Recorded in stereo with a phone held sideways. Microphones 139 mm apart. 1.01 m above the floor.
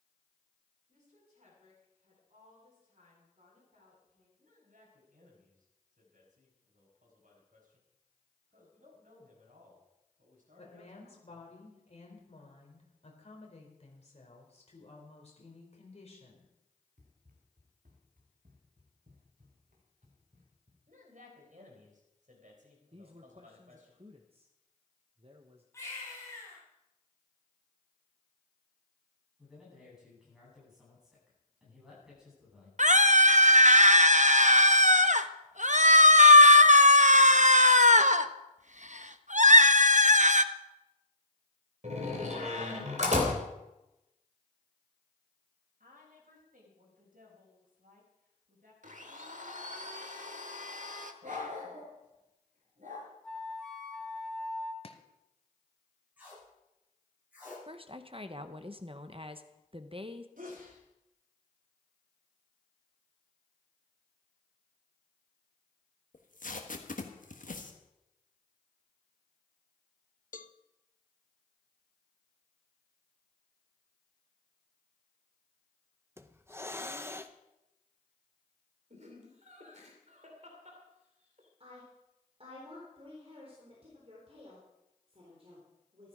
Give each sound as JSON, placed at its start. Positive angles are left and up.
{"t": 0.9, "sound": "a woman speaking", "side_deg": -50, "distance_m": 9.5}
{"t": 4.4, "sound": "a man speaking", "side_deg": -65, "distance_m": 5.5}
{"t": 10.6, "sound": "a woman speaking", "side_deg": 50, "distance_m": 4.0}
{"t": 17.0, "sound": "running footsteps", "side_deg": -80, "distance_m": 6.0}
{"t": 20.9, "sound": "a man speaking", "side_deg": -65, "distance_m": 4.5}
{"t": 22.9, "sound": "a man speaking", "side_deg": -45, "distance_m": 1.1}
{"t": 25.7, "sound": "a baby crying", "side_deg": 20, "distance_m": 5.0}
{"t": 29.4, "sound": "a man speaking", "side_deg": -5, "distance_m": 9.0}
{"t": 32.8, "sound": "a scream", "side_deg": -60, "distance_m": 0.8}
{"t": 41.8, "sound": "a door slam", "side_deg": -55, "distance_m": 3.5}
{"t": 45.8, "sound": "a woman speaking", "side_deg": -75, "distance_m": 5.5}
{"t": 48.8, "sound": "a blender", "side_deg": -65, "distance_m": 1.2}
{"t": 51.2, "sound": "a dog barking", "side_deg": -65, "distance_m": 6.0}
{"t": 53.2, "sound": "a flute", "side_deg": 5, "distance_m": 1.9}
{"t": 54.8, "sound": "chopping", "side_deg": 45, "distance_m": 1.3}
{"t": 56.2, "sound": "tape being pulled", "side_deg": -10, "distance_m": 9.0}
{"t": 57.7, "sound": "a woman speaking", "side_deg": -40, "distance_m": 0.9}
{"t": 60.4, "sound": "a sneeze", "side_deg": -80, "distance_m": 3.0}
{"t": 66.1, "sound": "tape being pulled", "side_deg": 70, "distance_m": 1.5}
{"t": 70.3, "sound": "a cowbell", "side_deg": 70, "distance_m": 0.5}
{"t": 76.2, "sound": "a hiss", "side_deg": -20, "distance_m": 0.7}
{"t": 78.9, "sound": "laughter", "side_deg": -55, "distance_m": 2.5}
{"t": 81.6, "sound": "a woman speaking", "side_deg": -45, "distance_m": 4.0}